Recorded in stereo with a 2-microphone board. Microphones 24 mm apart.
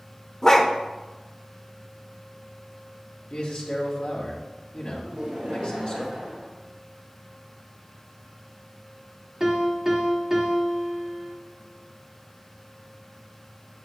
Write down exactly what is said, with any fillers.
He is a sterile flower, you know, like some sort.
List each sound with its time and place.
0.4 s a dog barking: 25° left (ahead or behind), 0.6 m
3.3 s a man speaking: 45° left (ahead or behind), 1.6 m
5.0 s laughter: 50° right (ahead or behind), 3 m
9.4 s a piano: 20° right (ahead or behind), 1.3 m